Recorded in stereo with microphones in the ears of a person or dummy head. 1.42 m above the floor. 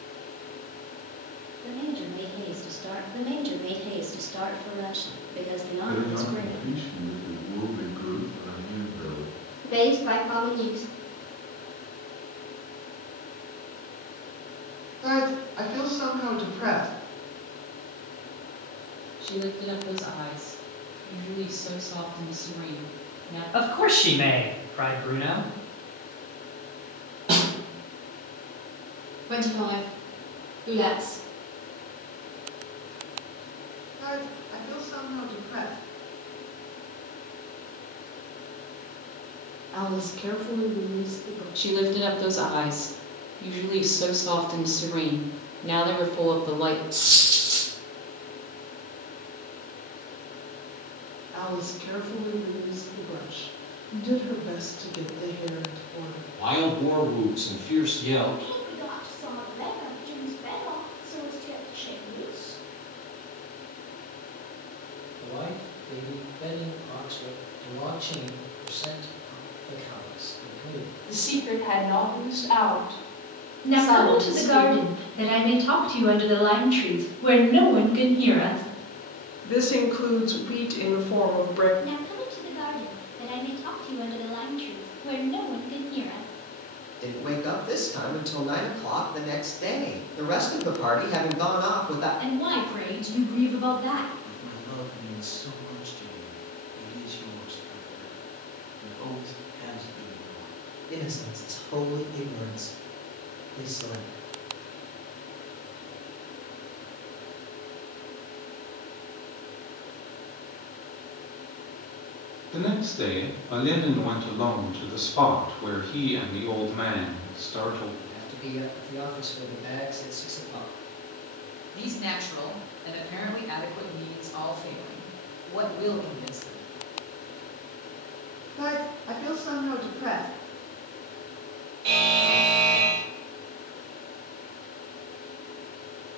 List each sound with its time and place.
1.6 s a woman speaking: centre (ahead or behind), 1.0 m; by 3.0 s 60° right (ahead or behind), 0.6 m
3.1 s a woman speaking: 35° right (ahead or behind), 0.7 m
5.9 s a man speaking: 75° left (ahead or behind), 1.3 m
9.6 s a woman speaking: 60° left (ahead or behind), 0.6 m
15.0 s a woman speaking: centre (ahead or behind), 1.0 m
19.2 s a woman speaking: 30° left (ahead or behind), 0.6 m
23.5 s a man speaking: 45° left (ahead or behind), 0.7 m
27.3 s a snare drum: 35° right (ahead or behind), 1.1 m
29.3 s a woman speaking: 25° right (ahead or behind), 0.8 m
34.0 s a woman speaking: 70° left (ahead or behind), 0.8 m
39.7 s a woman speaking: 5° left (ahead or behind), 0.5 m
41.5 s a woman speaking: 35° left (ahead or behind), 0.7 m
46.9 s a dropped coin: 20° right (ahead or behind), 0.9 m
51.3 s a woman speaking: 85° left, 1.2 m
56.4 s a man speaking: 70° left (ahead or behind), 1.2 m
58.4 s a woman speaking: 15° left (ahead or behind), 0.8 m
65.2 s a man speaking: 40° left (ahead or behind), 1.6 m
71.1 s a woman speaking: 40° left (ahead or behind), 1.5 m
73.6 s a woman speaking: 75° left (ahead or behind), 1.1 m
79.4 s a woman speaking: 75° left (ahead or behind), 0.6 m
81.8 s a woman speaking: 35° left (ahead or behind), 0.5 m
87.0 s a man speaking: 55° left (ahead or behind), 1.0 m
92.2 s a woman speaking: 25° left (ahead or behind), 1.1 m
94.2 s a man speaking: 60° left (ahead or behind), 0.7 m
100.9 s a man speaking: 45° left (ahead or behind), 1.2 m
112.5 s a man speaking: 65° left (ahead or behind), 0.9 m
118.0 s a man speaking: 40° left (ahead or behind), 1.7 m
121.7 s a man speaking: 65° left (ahead or behind), 0.6 m
128.6 s a woman speaking: 25° left (ahead or behind), 0.6 m
131.8 s a buzzer: 55° right (ahead or behind), 0.6 m